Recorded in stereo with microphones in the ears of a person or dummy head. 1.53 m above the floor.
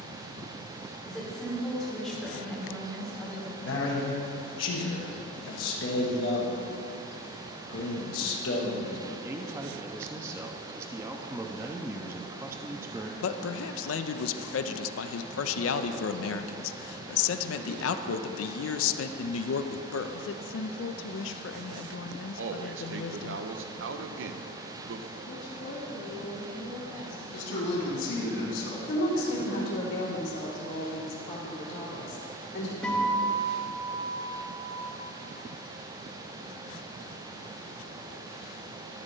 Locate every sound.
1.0 s a woman speaking: 5° right (ahead or behind), 2.5 m
3.6 s a man speaking: 75° left (ahead or behind), 1.4 m
9.1 s a man speaking: 10° right (ahead or behind), 0.5 m
13.2 s a man speaking: 85° left, 0.5 m
20.1 s a woman speaking: 65° left (ahead or behind), 0.5 m
22.4 s a man speaking: 65° right (ahead or behind), 0.6 m
25.2 s a woman speaking: 55° left (ahead or behind), 2.5 m
27.3 s a man speaking: 80° left, 3 m
28.9 s a woman speaking: 75° left (ahead or behind), 3 m
32.8 s a guitar: 5° left (ahead or behind), 2 m